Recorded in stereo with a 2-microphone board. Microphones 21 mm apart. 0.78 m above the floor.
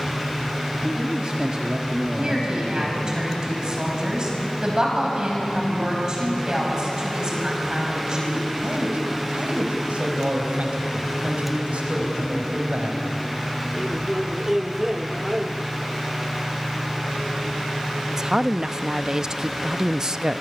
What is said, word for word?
Here he had, turning to the soldiers, the buckle in from your two belts to his uncounted Jew. So God understood and they back. It's hard enough nowadays to keep body in skirt.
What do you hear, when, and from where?
0.8 s a man speaking: 40° right (ahead or behind), 1.8 m
2.2 s a woman speaking: 30° right (ahead or behind), 5 m
8.6 s a man speaking: 65° right (ahead or behind), 3.5 m
13.7 s a man speaking: 10° right (ahead or behind), 1.0 m
18.1 s a woman speaking: 25° right (ahead or behind), 0.5 m